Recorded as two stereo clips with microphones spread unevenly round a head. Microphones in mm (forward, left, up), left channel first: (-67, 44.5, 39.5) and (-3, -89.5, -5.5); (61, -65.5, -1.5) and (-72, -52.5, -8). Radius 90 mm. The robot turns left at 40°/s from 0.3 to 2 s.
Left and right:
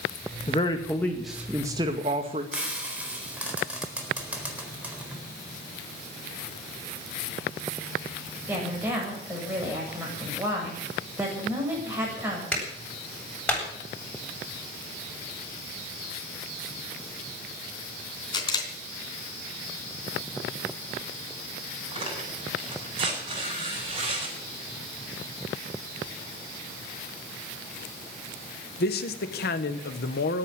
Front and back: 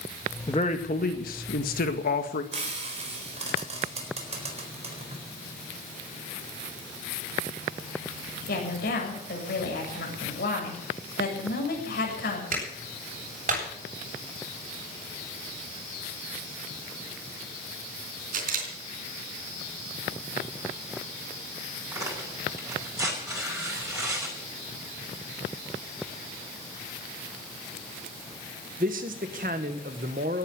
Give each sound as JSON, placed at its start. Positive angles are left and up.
{"t": 0.5, "sound": "a man speaking", "azimuth_deg": 60, "distance_m": 1.9}
{"t": 2.5, "sound": "frying", "azimuth_deg": -150, "distance_m": 4.0}
{"t": 8.5, "sound": "a woman speaking", "azimuth_deg": 15, "distance_m": 7.0}
{"t": 12.5, "sound": "a clap", "azimuth_deg": -165, "distance_m": 9.0}
{"t": 18.3, "sound": "a camera shutter", "azimuth_deg": 165, "distance_m": 3.0}
{"t": 21.9, "sound": "tearing paper", "azimuth_deg": -120, "distance_m": 9.0}
{"t": 28.8, "sound": "a man speaking", "azimuth_deg": 130, "distance_m": 1.6}